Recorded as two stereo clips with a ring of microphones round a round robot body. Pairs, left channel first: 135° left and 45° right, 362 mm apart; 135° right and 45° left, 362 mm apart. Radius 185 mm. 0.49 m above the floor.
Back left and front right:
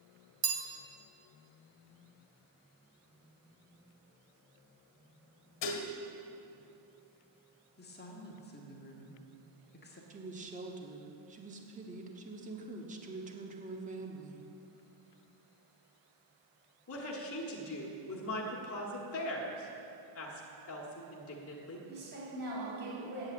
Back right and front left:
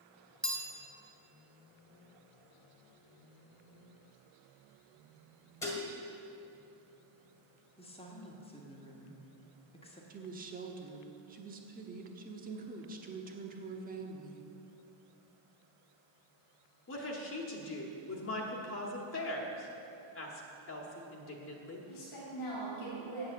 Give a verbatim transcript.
The silence in the room. Except he was sheltered, she was pitied, she was encouraged to return to her family. What had she to do with my papa's affairs? Asked Elsie indignantly. You said no, I'll get away.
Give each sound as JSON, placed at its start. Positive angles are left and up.
{"t": 0.4, "sound": "a bell", "azimuth_deg": -50, "distance_m": 1.4}
{"t": 5.6, "sound": "dishes clattering", "azimuth_deg": 145, "distance_m": 1.5}
{"t": 7.8, "sound": "a woman speaking", "azimuth_deg": 165, "distance_m": 1.4}
{"t": 10.1, "sound": "a woman speaking", "azimuth_deg": 5, "distance_m": 1.1}
{"t": 16.9, "sound": "a woman speaking", "azimuth_deg": 180, "distance_m": 1.3}
{"t": 21.9, "sound": "a woman speaking", "azimuth_deg": -105, "distance_m": 3.0}